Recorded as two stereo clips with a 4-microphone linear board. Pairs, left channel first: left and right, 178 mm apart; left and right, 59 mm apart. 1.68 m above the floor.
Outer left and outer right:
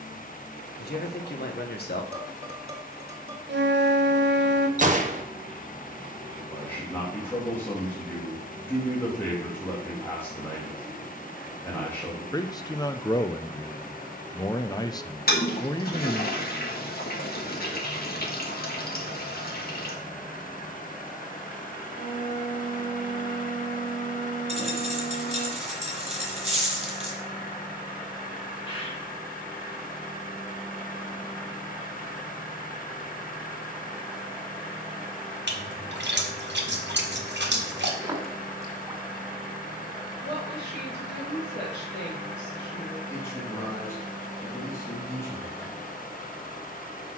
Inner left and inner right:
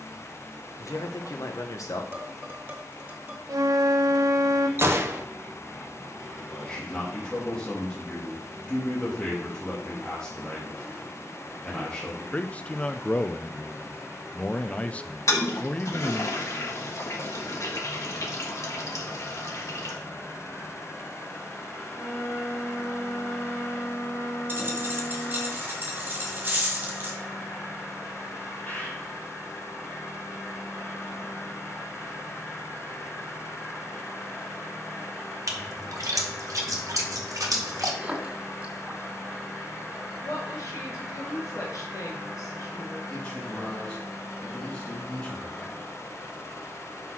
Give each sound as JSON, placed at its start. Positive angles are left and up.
{"t": 0.8, "sound": "a man speaking", "side_deg": 65, "distance_m": 1.4}
{"t": 2.1, "sound": "dishes clattering", "side_deg": -35, "distance_m": 2.0}
{"t": 3.5, "sound": "a flute", "side_deg": -80, "distance_m": 0.7}
{"t": 4.8, "sound": "a gunshot", "side_deg": -45, "distance_m": 0.8}
{"t": 6.4, "sound": "a man speaking", "side_deg": 10, "distance_m": 3.0}
{"t": 12.3, "sound": "a man speaking", "side_deg": 20, "distance_m": 0.5}
{"t": 15.3, "sound": "a toilet flushing", "side_deg": 60, "distance_m": 1.4}
{"t": 21.9, "sound": "a flute", "side_deg": 40, "distance_m": 2.5}
{"t": 24.5, "sound": "a dropped coin", "side_deg": -35, "distance_m": 4.0}
{"t": 28.6, "sound": "a bird", "side_deg": 25, "distance_m": 5.0}
{"t": 35.5, "sound": "a splash", "side_deg": -75, "distance_m": 1.5}
{"t": 38.0, "sound": "a splash", "side_deg": -20, "distance_m": 2.0}
{"t": 40.2, "sound": "a woman speaking", "side_deg": 80, "distance_m": 4.0}
{"t": 43.1, "sound": "a man speaking", "side_deg": 15, "distance_m": 3.0}